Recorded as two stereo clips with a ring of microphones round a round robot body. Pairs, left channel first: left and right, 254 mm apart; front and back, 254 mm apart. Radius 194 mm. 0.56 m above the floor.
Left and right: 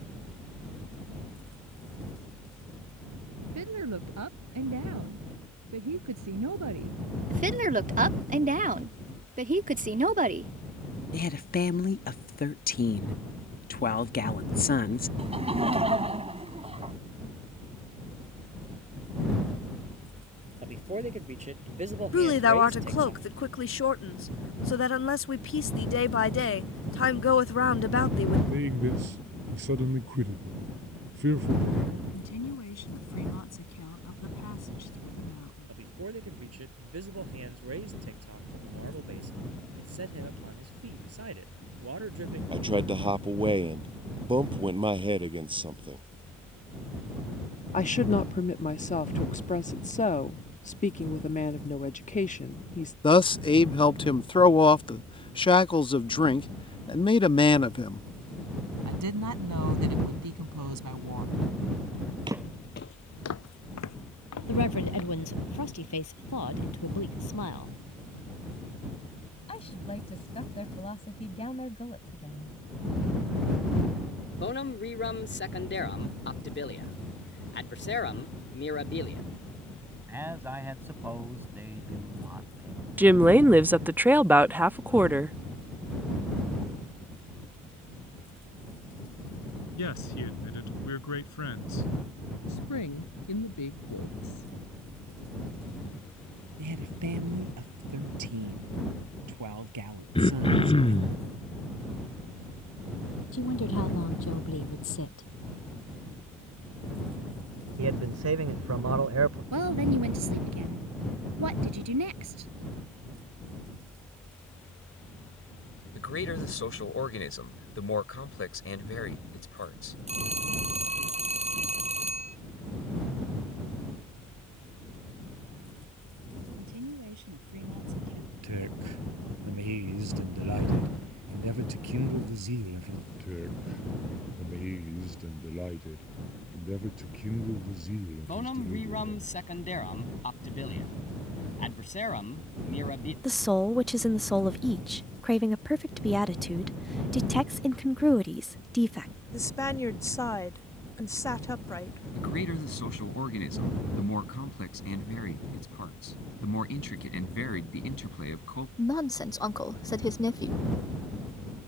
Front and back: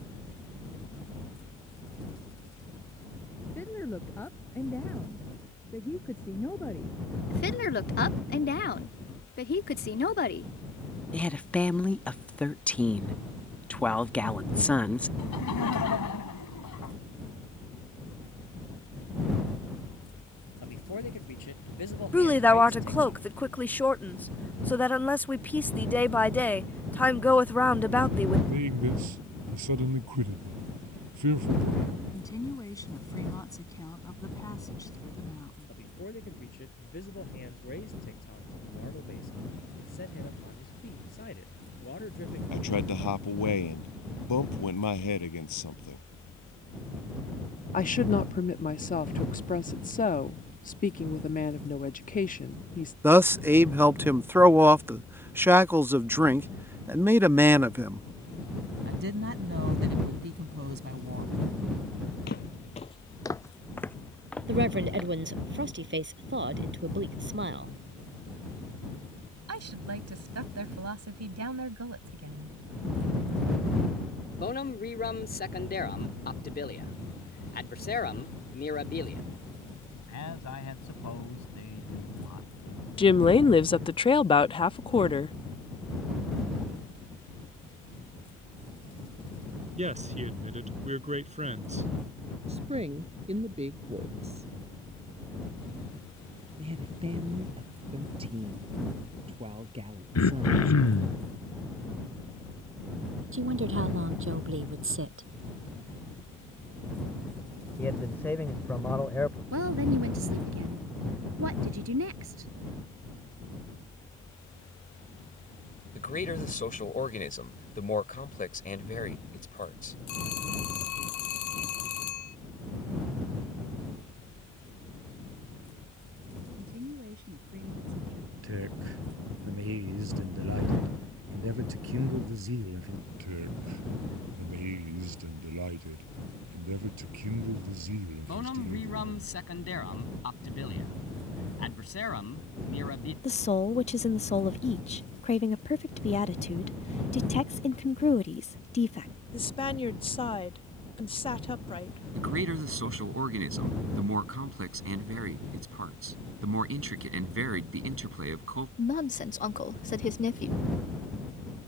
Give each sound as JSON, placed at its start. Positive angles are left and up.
{"t": 3.4, "sound": "a woman speaking", "azimuth_deg": -85}
{"t": 7.3, "sound": "a woman speaking", "azimuth_deg": -40}
{"t": 11.1, "sound": "a woman speaking", "azimuth_deg": 80}
{"t": 15.2, "sound": "laughter", "azimuth_deg": -25}
{"t": 20.6, "sound": "a man speaking", "azimuth_deg": -25}
{"t": 22.1, "sound": "a woman speaking", "azimuth_deg": 80}
{"t": 28.5, "sound": "a man speaking", "azimuth_deg": -150}
{"t": 32.1, "sound": "a woman speaking", "azimuth_deg": 75}
{"t": 35.7, "sound": "a man speaking", "azimuth_deg": -65}
{"t": 42.5, "sound": "a man speaking", "azimuth_deg": -20}
{"t": 47.7, "sound": "a woman speaking", "azimuth_deg": 40}
{"t": 53.0, "sound": "a man speaking", "azimuth_deg": 115}
{"t": 58.9, "sound": "a woman speaking", "azimuth_deg": -120}
{"t": 62.3, "sound": "footsteps", "azimuth_deg": -30}
{"t": 64.5, "sound": "a woman speaking", "azimuth_deg": 135}
{"t": 69.5, "sound": "a woman speaking", "azimuth_deg": 165}
{"t": 74.4, "sound": "a man speaking", "azimuth_deg": 50}
{"t": 80.1, "sound": "a man speaking", "azimuth_deg": -10}
{"t": 83.0, "sound": "a woman speaking", "azimuth_deg": -20}
{"t": 89.8, "sound": "a man speaking", "azimuth_deg": 115}
{"t": 92.5, "sound": "a woman speaking", "azimuth_deg": 115}
{"t": 96.6, "sound": "a woman speaking", "azimuth_deg": -105}
{"t": 100.2, "sound": "throat clearing", "azimuth_deg": 20}
{"t": 103.3, "sound": "a woman speaking", "azimuth_deg": 145}
{"t": 107.8, "sound": "a man speaking", "azimuth_deg": -85}
{"t": 109.5, "sound": "a woman speaking", "azimuth_deg": -130}
{"t": 116.0, "sound": "a man speaking", "azimuth_deg": 60}
{"t": 120.1, "sound": "a phone ringing", "azimuth_deg": -25}
{"t": 126.6, "sound": "a woman speaking", "azimuth_deg": -115}
{"t": 128.3, "sound": "a man speaking", "azimuth_deg": -125}
{"t": 133.1, "sound": "a man speaking", "azimuth_deg": 180}
{"t": 138.3, "sound": "a man speaking", "azimuth_deg": 30}
{"t": 143.2, "sound": "a woman speaking", "azimuth_deg": 0}
{"t": 149.3, "sound": "a woman speaking", "azimuth_deg": 30}
{"t": 152.2, "sound": "a man speaking", "azimuth_deg": 145}
{"t": 158.8, "sound": "a woman speaking", "azimuth_deg": 25}